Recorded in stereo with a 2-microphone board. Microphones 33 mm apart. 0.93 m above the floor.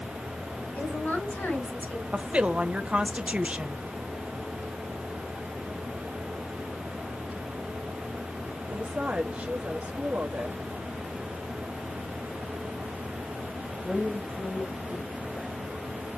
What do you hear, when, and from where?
0.8 s a woman speaking: 85° left, 5 m
2.1 s a woman speaking: 40° right (ahead or behind), 0.9 m
8.7 s a woman speaking: 60° right (ahead or behind), 1.0 m
13.8 s a woman speaking: 10° left (ahead or behind), 1.2 m